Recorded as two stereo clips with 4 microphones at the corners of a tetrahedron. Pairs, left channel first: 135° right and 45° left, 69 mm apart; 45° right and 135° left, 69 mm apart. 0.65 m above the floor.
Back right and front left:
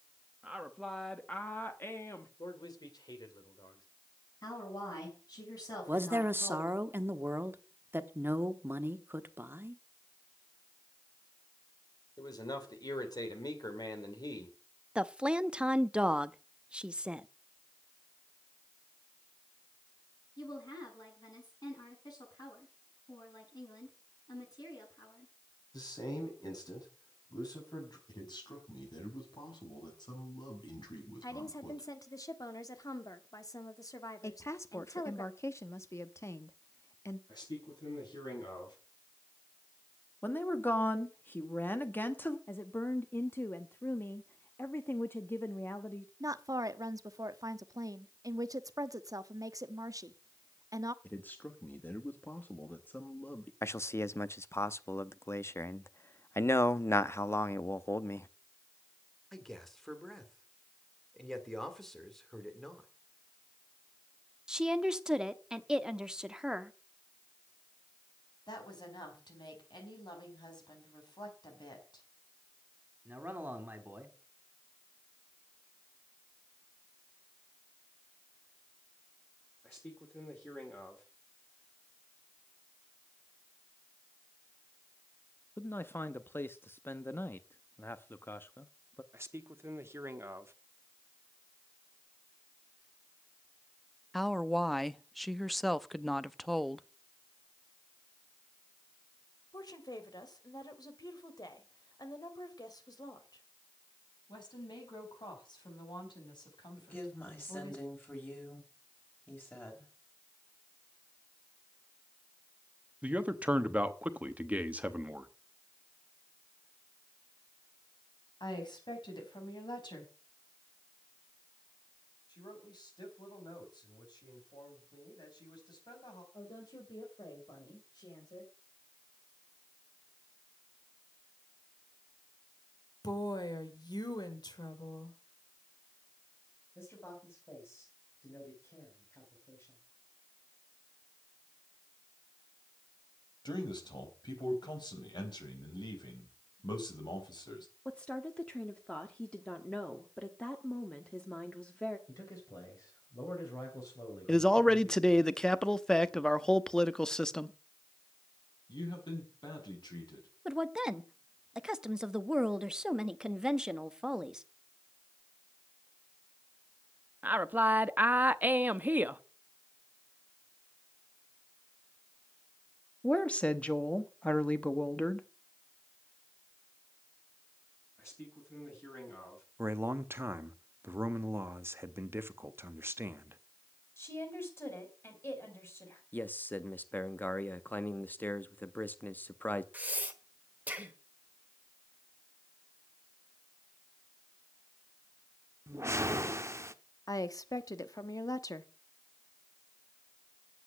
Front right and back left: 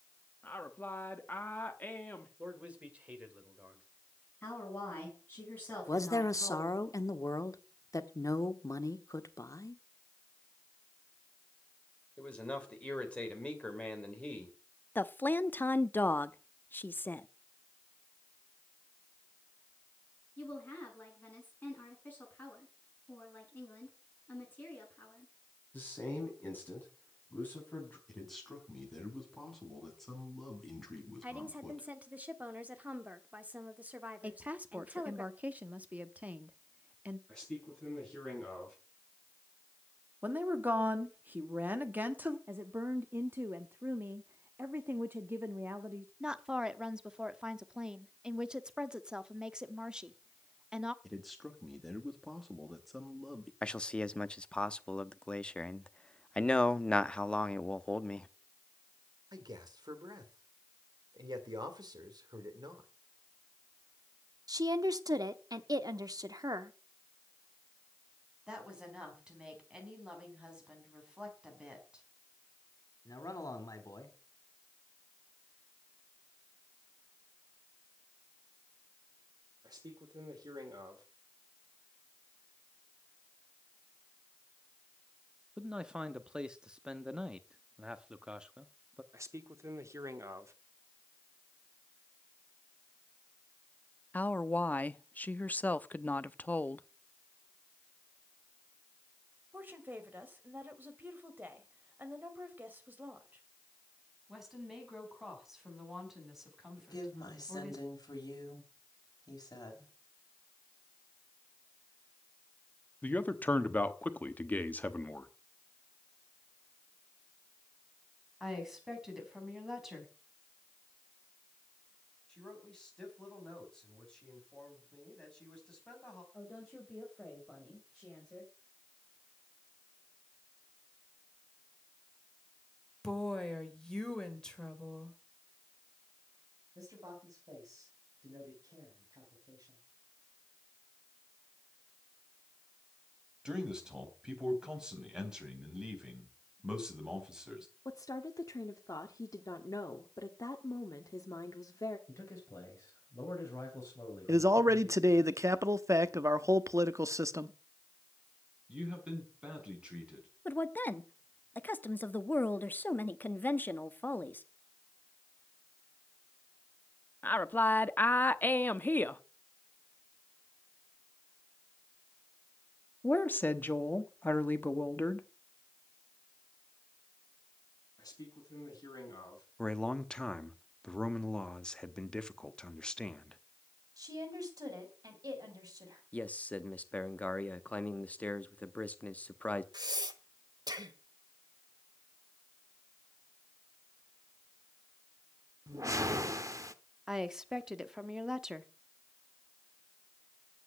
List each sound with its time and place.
0.4 s a woman speaking: 20° right, 1.0 m; by 2.3 s 105° right, 1.4 m
2.4 s a man speaking: 155° right, 2.5 m
4.4 s a woman speaking: 110° right, 5 m
5.9 s a woman speaking: 10° right, 1.1 m
12.2 s a man speaking: 115° right, 3 m
14.9 s a woman speaking: 20° right, 0.6 m
20.4 s a woman speaking: 110° right, 6.5 m
25.7 s a man speaking: 110° right, 5.5 m
28.1 s a man speaking: 130° right, 5.5 m
31.2 s a woman speaking: 160° right, 1.5 m
34.2 s a woman speaking: 165° right, 0.9 m
37.3 s a man speaking: 125° right, 5 m
40.2 s a woman speaking: 175° right, 1.3 m
42.5 s a woman speaking: straight behind, 0.8 m
46.2 s a woman speaking: 60° left, 0.8 m
51.0 s a man speaking: 130° right, 1.2 m
53.6 s a man speaking: 110° right, 0.6 m
59.3 s a man speaking: 140° left, 2 m
64.5 s a woman speaking: 125° left, 1.0 m
68.5 s a woman speaking: 145° right, 5 m
73.0 s a man speaking: 15° right, 2 m
79.6 s a man speaking: 155° left, 2 m
85.6 s a man speaking: 155° right, 0.6 m
89.1 s a man speaking: 95° left, 1.2 m
94.1 s a woman speaking: 50° right, 0.5 m
99.5 s a woman speaking: 160° right, 2.5 m
104.3 s a woman speaking: 140° right, 5 m
106.8 s a woman speaking: 75° right, 4.5 m
113.0 s a man speaking: 5° right, 1.1 m
118.4 s a woman speaking: 140° right, 5 m
122.3 s a man speaking: 125° right, 5.5 m
126.3 s a woman speaking: 125° right, 4 m
133.0 s a woman speaking: 125° right, 2.5 m
136.8 s a man speaking: 170° left, 3.5 m
143.4 s a man speaking: 145° right, 4 m
147.8 s a woman speaking: 65° right, 1.2 m
152.1 s a man speaking: 95° right, 3.5 m
154.3 s a man speaking: 145° left, 0.7 m
158.7 s a man speaking: 150° right, 5.5 m
160.4 s a woman speaking: 25° right, 0.7 m
167.2 s a woman speaking: 5° right, 0.6 m
173.0 s a woman speaking: 80° right, 1.0 m
178.0 s a man speaking: 80° right, 4.5 m
179.6 s a man speaking: 25° left, 0.8 m
184.0 s a woman speaking: 170° left, 4 m
186.1 s a man speaking: 95° right, 0.6 m
189.7 s breathing: 110° left, 1.3 m
195.7 s a whoosh: 95° left, 0.8 m
197.1 s a woman speaking: 145° right, 0.9 m